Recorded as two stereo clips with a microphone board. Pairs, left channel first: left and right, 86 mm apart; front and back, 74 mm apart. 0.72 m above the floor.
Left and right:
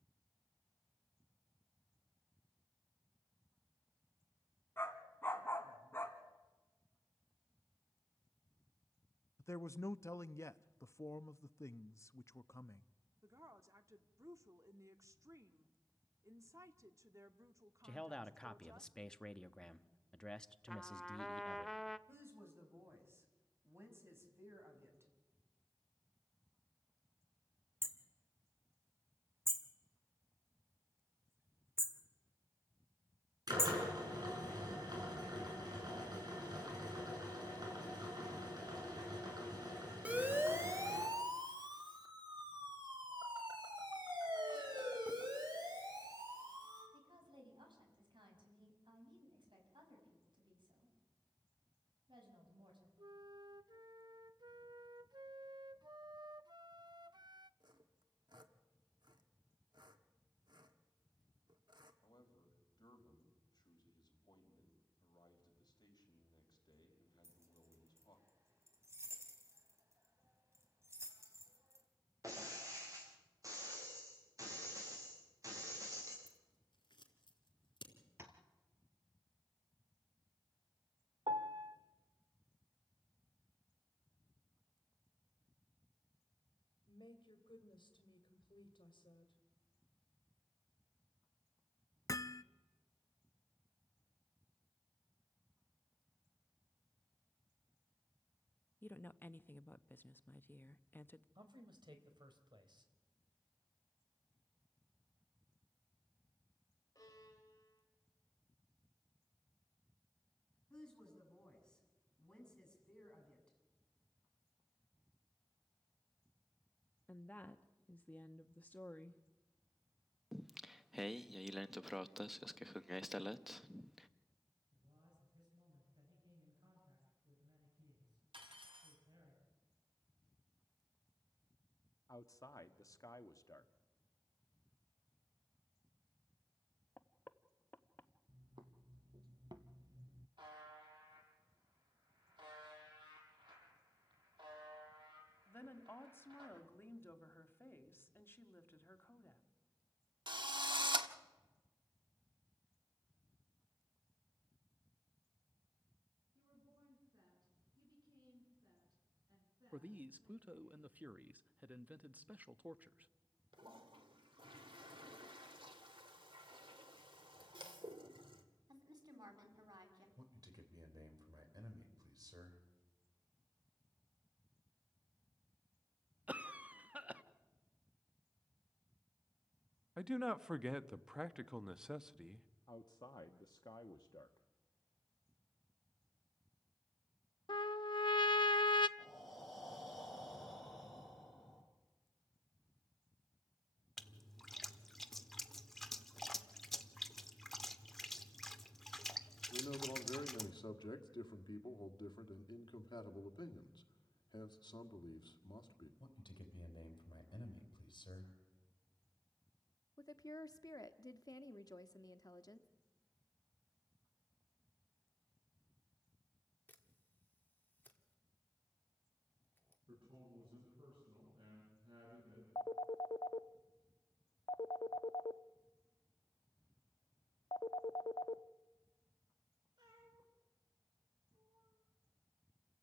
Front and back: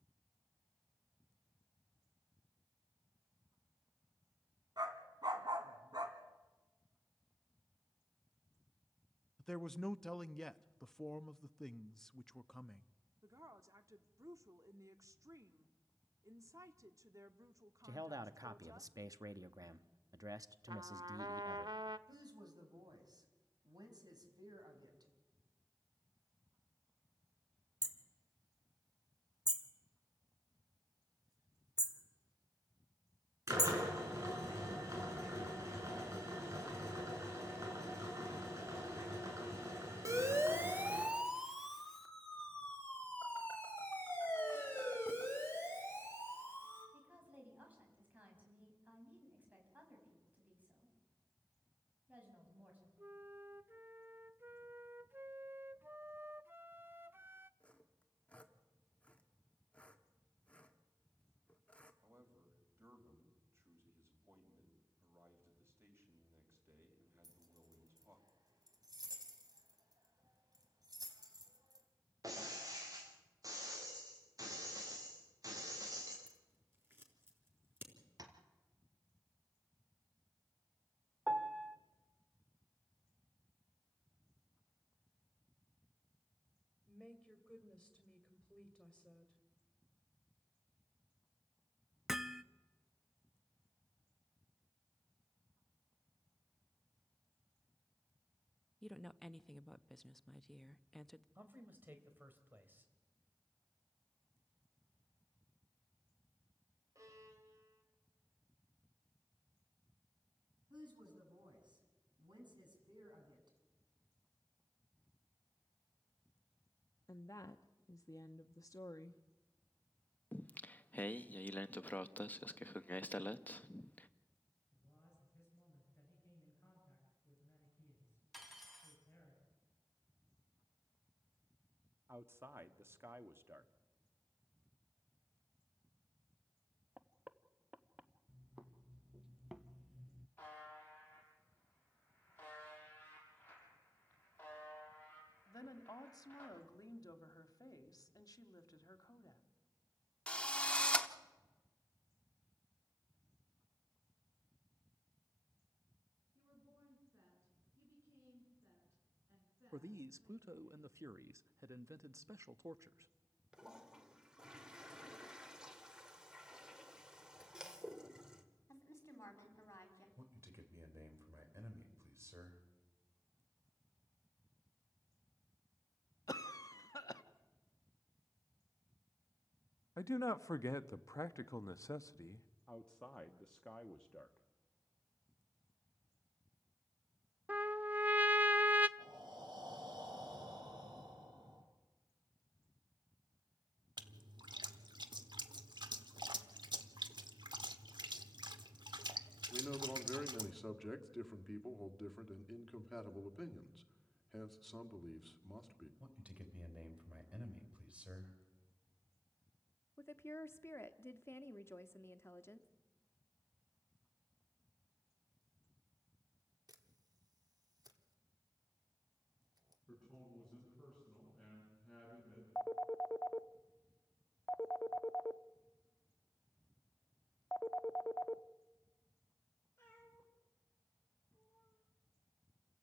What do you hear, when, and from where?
4.8 s a dog barking: 155° left, 2 m
9.4 s a man speaking: 80° left, 0.5 m
13.2 s a woman speaking: 140° right, 1.4 m
17.8 s a man speaking: 170° left, 1.0 m
20.7 s a trumpet: straight behind, 0.6 m
22.1 s a woman speaking: 150° right, 4.5 m
27.8 s hammering: 150° right, 1.6 m
33.5 s a drill: 130° right, 7.5 m
40.0 s a siren: 160° right, 2 m; by 46.8 s 55° right, 8.5 m
46.9 s a woman speaking: 110° right, 6 m
53.0 s a flute: 120° right, 0.6 m
57.6 s sawing: 70° right, 1.5 m
62.0 s a man speaking: 125° left, 4.5 m
67.2 s keys jangling: 150° right, 3.5 m
72.2 s breaking glass: 140° right, 7.5 m
76.3 s scissors: 120° left, 4 m
78.2 s tapping: 150° right, 2.5 m
81.3 s a piano: 90° right, 1.6 m
86.9 s a woman speaking: 90° left, 2 m
92.1 s hammering: 100° left, 0.6 m
98.8 s a woman speaking: 85° left, 0.6 m
101.3 s a man speaking: 115° right, 3 m
107.0 s a violin: 135° left, 3 m
110.7 s a woman speaking: 175° left, 8 m
117.1 s a woman speaking: 25° left, 0.7 m
120.3 s singing: 10° right, 0.7 m
124.7 s a man speaking: 60° right, 10 m
128.3 s cutlery clinking: 90° right, 3.5 m
132.1 s a man speaking: 130° left, 1.2 m
137.0 s knocking: 125° left, 0.8 m
138.3 s footsteps: 110° right, 1.8 m; by 140.3 s 75° right, 0.9 m
140.4 s a buzzer: 65° right, 7.5 m
145.5 s a woman speaking: 30° left, 1.5 m
150.3 s a drill: 75° right, 1.2 m
156.3 s a woman speaking: 125° right, 9.5 m
159.7 s a man speaking: 155° right, 0.7 m
163.5 s a toilet flushing: 100° right, 1.9 m
168.7 s a woman speaking: 55° right, 4 m
170.2 s a man speaking: 130° right, 3.5 m
176.3 s a cough: 20° right, 0.9 m
180.0 s a man speaking: 10° right, 0.6 m
182.7 s a man speaking: 75° left, 0.8 m
187.5 s a trumpet: 110° left, 0.6 m
189.0 s breathing: straight behind, 3.5 m
194.0 s a splash: 175° left, 1.2 m
199.5 s a man speaking: 90° left, 1.7 m
206.0 s a man speaking: 105° left, 3.5 m
210.0 s a woman speaking: 55° left, 1.1 m
216.7 s a camera shutter: 155° left, 1.6 m
219.9 s a man speaking: 85° right, 9.5 m
222.6 s a phone ringing: 65° left, 0.5 m
229.8 s a cat meowing: 65° right, 10 m